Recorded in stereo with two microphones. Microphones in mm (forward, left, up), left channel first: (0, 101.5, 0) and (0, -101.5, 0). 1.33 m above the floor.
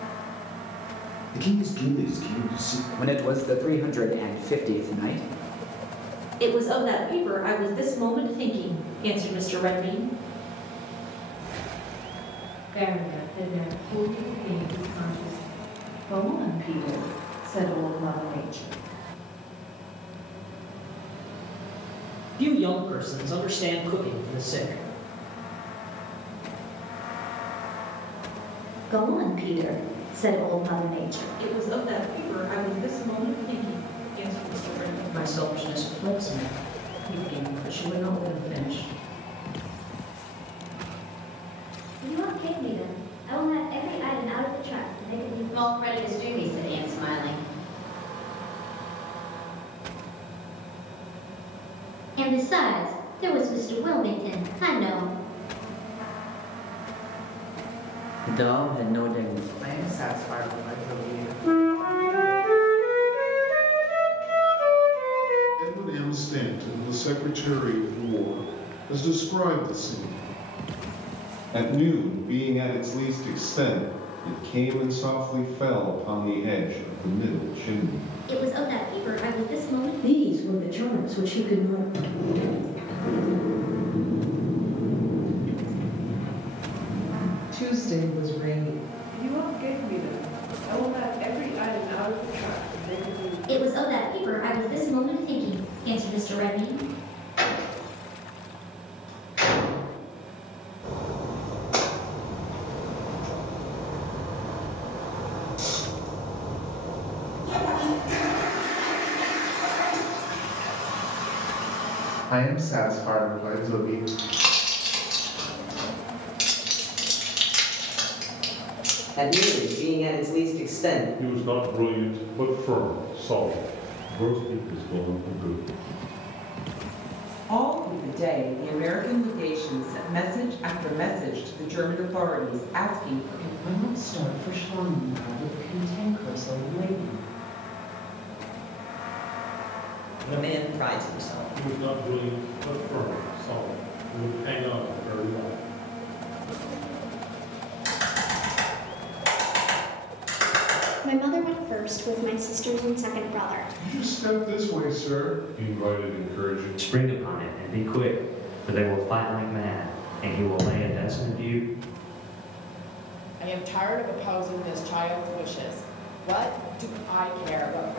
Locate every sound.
1.3 s a man speaking: 65° left (ahead or behind), 1.0 m
3.0 s a man speaking: 15° left (ahead or behind), 0.5 m
6.4 s a woman speaking: 5° left (ahead or behind), 0.9 m
12.7 s a woman speaking: 75° left (ahead or behind), 1.9 m
16.1 s a woman speaking: 35° left (ahead or behind), 1.2 m
22.4 s a man speaking: 20° right (ahead or behind), 0.7 m
28.9 s a woman speaking: 65° right (ahead or behind), 0.9 m
31.4 s a woman speaking: 85° left, 1.5 m
35.1 s a woman speaking: 10° left (ahead or behind), 1.7 m
42.0 s a woman speaking: 60° left (ahead or behind), 1.6 m
45.5 s a woman speaking: 70° left (ahead or behind), 1.7 m
52.2 s a woman speaking: 75° left (ahead or behind), 1.1 m
58.3 s a man speaking: 65° left (ahead or behind), 0.5 m
59.6 s a man speaking: 5° left (ahead or behind), 0.9 m
61.4 s a flute: 5° left (ahead or behind), 1.7 m
65.6 s a man speaking: 70° left (ahead or behind), 0.9 m
71.5 s a man speaking: 25° right (ahead or behind), 1.2 m
78.3 s a woman speaking: 65° left (ahead or behind), 0.8 m
80.0 s a woman speaking: 70° left (ahead or behind), 0.6 m
81.9 s a sliding door: 35° left (ahead or behind), 0.6 m
87.5 s a woman speaking: 35° left (ahead or behind), 0.9 m
89.1 s a woman speaking: 40° right (ahead or behind), 0.9 m
93.5 s a woman speaking: 75° left (ahead or behind), 1.4 m
97.4 s a door slam: 70° left (ahead or behind), 1.9 m
100.8 s a splash: 5° left (ahead or behind), 1.4 m
107.5 s a toilet flushing: 35° left (ahead or behind), 1.3 m
112.3 s a man speaking: 30° left (ahead or behind), 0.9 m
114.1 s a pop: 5° right (ahead or behind), 1.0 m
119.2 s a man speaking: 30° left (ahead or behind), 1.3 m
121.2 s a man speaking: 20° right (ahead or behind), 0.8 m
124.1 s a man speaking: 30° right (ahead or behind), 1.2 m
127.5 s a woman speaking: 15° left (ahead or behind), 1.8 m
133.6 s a woman speaking: 15° left (ahead or behind), 1.1 m
140.2 s a man speaking: 45° left (ahead or behind), 0.8 m
141.6 s a man speaking: 75° left (ahead or behind), 1.7 m
147.8 s typing on a keyboard: 75° left (ahead or behind), 1.7 m
151.0 s a woman speaking: 35° right (ahead or behind), 0.6 m
153.8 s a man speaking: 75° left (ahead or behind), 1.9 m
156.8 s a man speaking: centre (ahead or behind), 1.6 m
160.6 s a thud: 25° left (ahead or behind), 0.7 m
163.4 s a woman speaking: 40° left (ahead or behind), 0.5 m